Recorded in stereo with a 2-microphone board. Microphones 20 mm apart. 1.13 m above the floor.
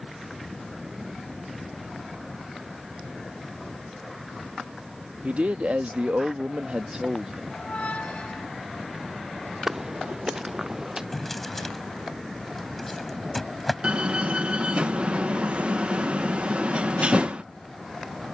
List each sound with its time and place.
5.2 s a man speaking: 75° right (ahead or behind); by 7.4 s 20° right (ahead or behind)
7.5 s a squeak: 85° left
9.7 s footsteps: 25° right (ahead or behind)
11.1 s a drawer: 5° left (ahead or behind)
13.8 s a door slam: 60° right (ahead or behind)